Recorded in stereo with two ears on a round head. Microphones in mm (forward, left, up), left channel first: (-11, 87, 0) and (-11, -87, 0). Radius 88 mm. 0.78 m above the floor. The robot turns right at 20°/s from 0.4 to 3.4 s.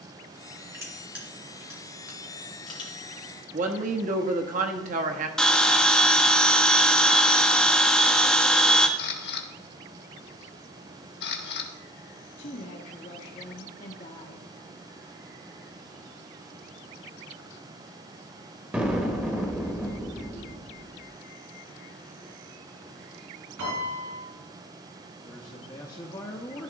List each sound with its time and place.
0.7 s crushing: 15° right (ahead or behind), 3.5 m; by 2.9 s 30° left (ahead or behind), 3.5 m
3.5 s a woman speaking: 40° right (ahead or behind), 0.9 m
5.4 s a bell: 5° left (ahead or behind), 1.0 m
9.0 s a camera shutter: 55° left (ahead or behind), 1.1 m
12.4 s a woman speaking: 35° left (ahead or behind), 1.4 m
18.7 s an explosion: 5° right (ahead or behind), 1.3 m
23.6 s a piano: 85° right, 5.5 m
25.2 s a man speaking: 20° left (ahead or behind), 0.9 m